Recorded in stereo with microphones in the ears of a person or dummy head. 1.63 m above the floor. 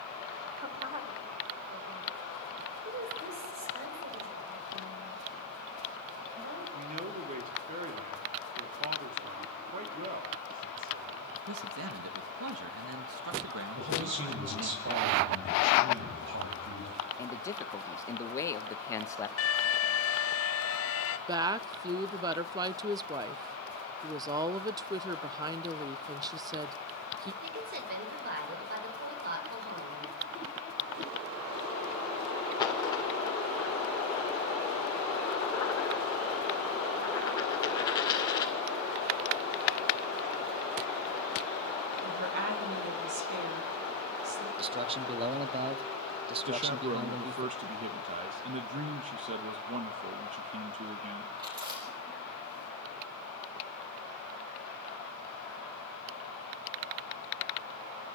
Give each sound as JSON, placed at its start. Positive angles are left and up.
{"t": 0.6, "sound": "a woman speaking", "side_deg": -25, "distance_m": 4.5}
{"t": 6.7, "sound": "a man speaking", "side_deg": -40, "distance_m": 3.0}
{"t": 11.4, "sound": "a man speaking", "side_deg": -80, "distance_m": 2.0}
{"t": 13.8, "sound": "a man speaking", "side_deg": -65, "distance_m": 9.5}
{"t": 17.2, "sound": "a man speaking", "side_deg": 15, "distance_m": 1.3}
{"t": 19.4, "sound": "an alarm", "side_deg": 65, "distance_m": 1.7}
{"t": 21.3, "sound": "a woman speaking", "side_deg": -20, "distance_m": 0.8}
{"t": 27.4, "sound": "a woman speaking", "side_deg": -50, "distance_m": 5.5}
{"t": 32.6, "sound": "a dropped coin", "side_deg": 20, "distance_m": 1.7}
{"t": 42.0, "sound": "a woman speaking", "side_deg": -55, "distance_m": 4.0}
{"t": 44.6, "sound": "a man speaking", "side_deg": -30, "distance_m": 1.2}
{"t": 46.5, "sound": "a man speaking", "side_deg": -40, "distance_m": 1.5}
{"t": 51.4, "sound": "chewing", "side_deg": -20, "distance_m": 7.0}